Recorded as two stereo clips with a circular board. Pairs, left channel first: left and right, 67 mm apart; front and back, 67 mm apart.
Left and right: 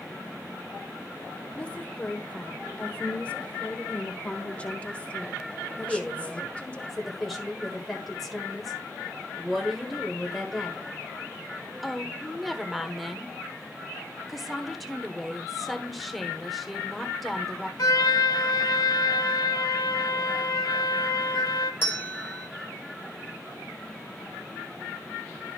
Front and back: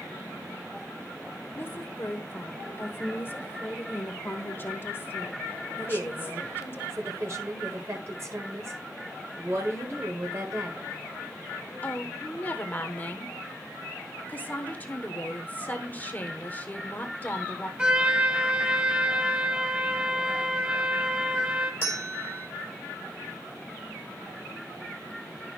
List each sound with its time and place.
1.6 s a woman speaking: 30° left, 1.1 m
5.9 s a woman speaking: straight behind, 1.7 m
11.8 s a woman speaking: 5° right, 1.1 m
17.8 s a trumpet: 105° left, 0.6 m
21.8 s a bell: 145° left, 2.5 m